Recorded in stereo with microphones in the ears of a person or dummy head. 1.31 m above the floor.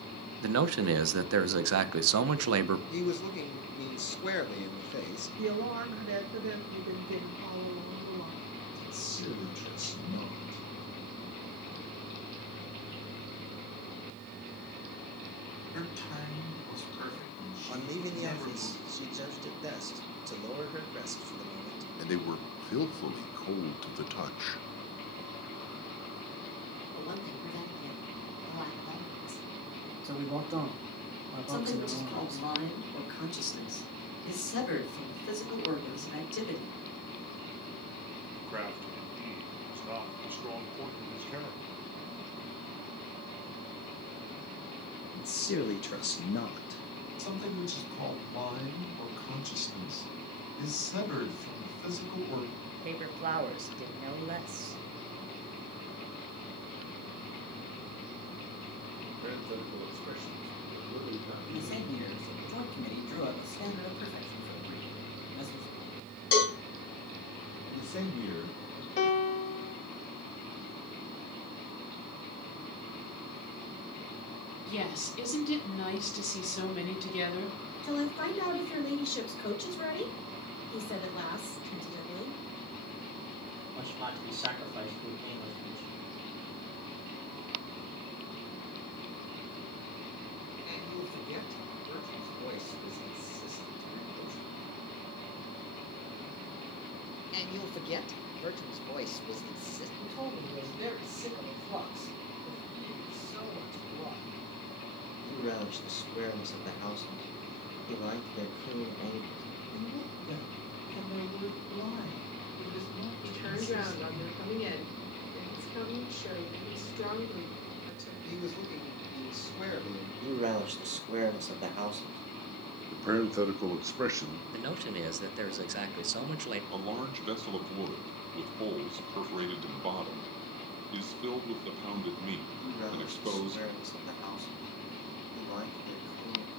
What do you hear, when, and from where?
0.4 s a man speaking: 75° right (ahead or behind), 0.6 m
2.9 s a man speaking: 50° left (ahead or behind), 0.8 m
5.4 s a woman speaking: 80° right, 0.8 m
8.8 s a man speaking: 60° left (ahead or behind), 2 m
15.7 s a man speaking: 80° left, 6 m
17.7 s a man speaking: 15° right (ahead or behind), 0.9 m
22.0 s a man speaking: 70° left (ahead or behind), 0.6 m
26.9 s a woman speaking: 50° left (ahead or behind), 4.5 m
30.0 s a man speaking: 15° right (ahead or behind), 2.0 m
31.5 s a man speaking: 75° left (ahead or behind), 4.5 m
38.5 s a man speaking: 10° right (ahead or behind), 1.1 m
45.1 s a man speaking: 45° left (ahead or behind), 0.6 m
47.2 s a man speaking: 85° left, 4 m
52.6 s a woman speaking: 35° right (ahead or behind), 0.7 m
59.1 s a man speaking: 40° right (ahead or behind), 1.5 m
61.5 s a man speaking: 55° left (ahead or behind), 2 m
66.3 s a cowbell: 85° left, 4.5 m
67.7 s a man speaking: 60° left (ahead or behind), 3.5 m
69.0 s a piano: 35° left (ahead or behind), 0.6 m
74.7 s a woman speaking: 40° left (ahead or behind), 2.5 m
77.8 s a woman speaking: 30° left (ahead or behind), 4 m
83.7 s a man speaking: 15° right (ahead or behind), 2 m
90.7 s a man speaking: 35° left (ahead or behind), 5 m
97.3 s a man speaking: 30° left (ahead or behind), 0.8 m
100.0 s a man speaking: 15° right (ahead or behind), 2 m
105.2 s a man speaking: 40° left (ahead or behind), 1.1 m
109.7 s a woman speaking: 50° left (ahead or behind), 3.5 m
113.2 s a woman speaking: 50° left (ahead or behind), 4.5 m
118.2 s a man speaking: 50° left (ahead or behind), 2.5 m
120.2 s a man speaking: 35° right (ahead or behind), 1.2 m
122.9 s a man speaking: 15° right (ahead or behind), 0.9 m
124.5 s a man speaking: 45° right (ahead or behind), 0.7 m
126.7 s a man speaking: 30° right (ahead or behind), 1.0 m
132.6 s a man speaking: 75° left (ahead or behind), 2.5 m